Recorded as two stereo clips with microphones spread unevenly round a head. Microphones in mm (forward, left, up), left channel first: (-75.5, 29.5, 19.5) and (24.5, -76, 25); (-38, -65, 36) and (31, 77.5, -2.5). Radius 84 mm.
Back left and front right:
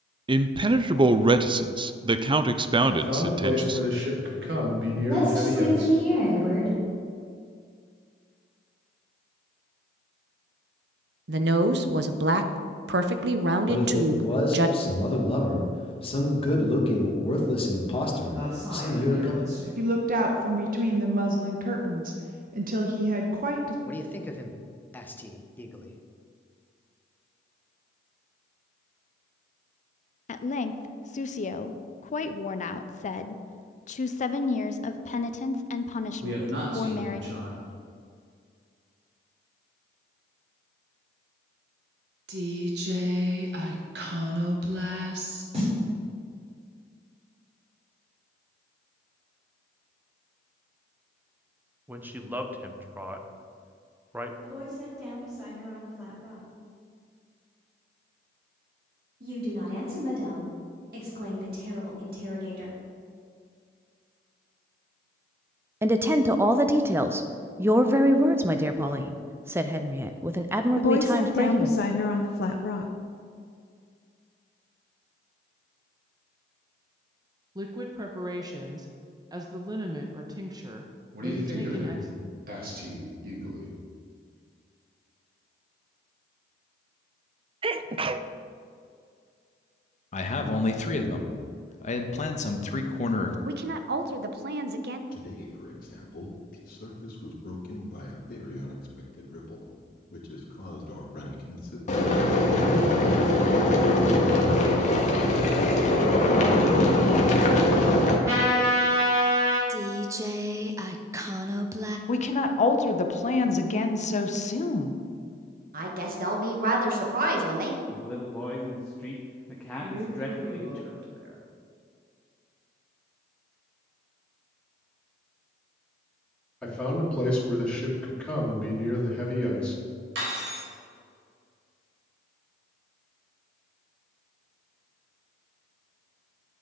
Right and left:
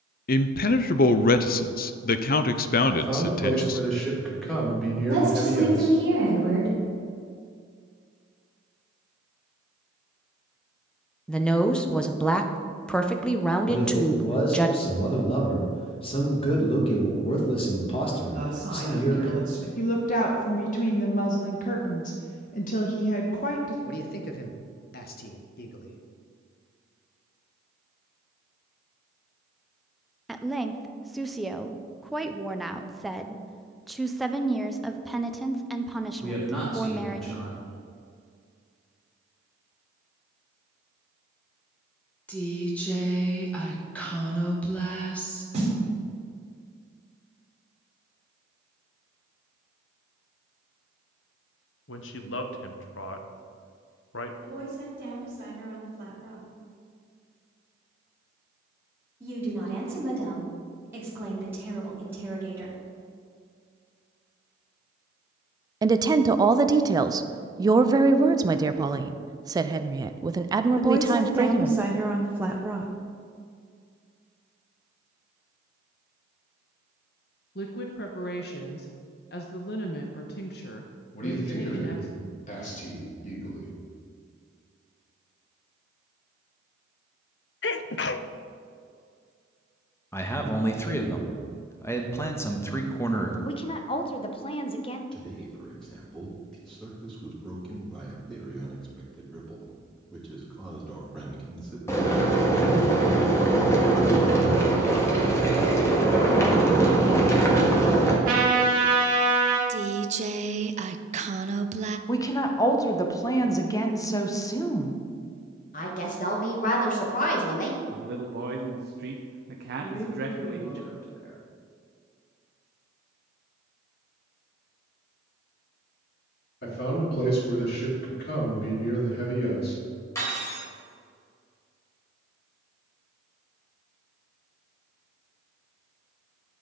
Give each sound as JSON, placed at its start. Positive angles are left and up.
{"t": 0.3, "sound": "a man speaking", "azimuth_deg": -90, "distance_m": 0.5}
{"t": 2.9, "sound": "a man speaking", "azimuth_deg": -30, "distance_m": 2.0}
{"t": 5.1, "sound": "a woman speaking", "azimuth_deg": 35, "distance_m": 3.0}
{"t": 11.3, "sound": "a woman speaking", "azimuth_deg": -30, "distance_m": 0.7}
{"t": 13.7, "sound": "a man speaking", "azimuth_deg": -175, "distance_m": 2.0}
{"t": 18.3, "sound": "a man speaking", "azimuth_deg": 25, "distance_m": 1.9}
{"t": 19.8, "sound": "a woman speaking", "azimuth_deg": -75, "distance_m": 0.9}
{"t": 23.9, "sound": "a man speaking", "azimuth_deg": -150, "distance_m": 1.1}
{"t": 30.3, "sound": "a woman speaking", "azimuth_deg": 145, "distance_m": 0.6}
{"t": 36.2, "sound": "a man speaking", "azimuth_deg": -30, "distance_m": 2.0}
{"t": 42.3, "sound": "a woman speaking", "azimuth_deg": -30, "distance_m": 1.1}
{"t": 45.5, "sound": "a snare drum", "azimuth_deg": 10, "distance_m": 4.0}
{"t": 51.9, "sound": "a man speaking", "azimuth_deg": -125, "distance_m": 1.0}
{"t": 54.4, "sound": "a woman speaking", "azimuth_deg": 30, "distance_m": 3.5}
{"t": 59.2, "sound": "a woman speaking", "azimuth_deg": -10, "distance_m": 3.5}
{"t": 65.8, "sound": "a woman speaking", "azimuth_deg": 25, "distance_m": 0.5}
{"t": 70.8, "sound": "a woman speaking", "azimuth_deg": 140, "distance_m": 0.7}
{"t": 77.5, "sound": "a woman speaking", "azimuth_deg": -110, "distance_m": 0.7}
{"t": 81.1, "sound": "a man speaking", "azimuth_deg": -65, "distance_m": 2.5}
{"t": 87.6, "sound": "a sneeze", "azimuth_deg": -100, "distance_m": 0.5}
{"t": 90.1, "sound": "a man speaking", "azimuth_deg": 175, "distance_m": 1.1}
{"t": 93.5, "sound": "a woman speaking", "azimuth_deg": -55, "distance_m": 0.8}
{"t": 95.1, "sound": "a man speaking", "azimuth_deg": 160, "distance_m": 2.5}
{"t": 101.9, "sound": "boiling", "azimuth_deg": 175, "distance_m": 1.5}
{"t": 108.2, "sound": "a trumpet", "azimuth_deg": 25, "distance_m": 2.5}
{"t": 109.7, "sound": "a woman speaking", "azimuth_deg": 25, "distance_m": 0.7}
{"t": 112.1, "sound": "a woman speaking", "azimuth_deg": 175, "distance_m": 0.9}
{"t": 115.7, "sound": "a woman speaking", "azimuth_deg": -70, "distance_m": 1.5}
{"t": 117.9, "sound": "a man speaking", "azimuth_deg": 55, "distance_m": 0.9}
{"t": 119.8, "sound": "a woman speaking", "azimuth_deg": -40, "distance_m": 2.0}
{"t": 126.6, "sound": "a man speaking", "azimuth_deg": -145, "distance_m": 3.5}
{"t": 130.2, "sound": "cutlery clinking", "azimuth_deg": -45, "distance_m": 4.0}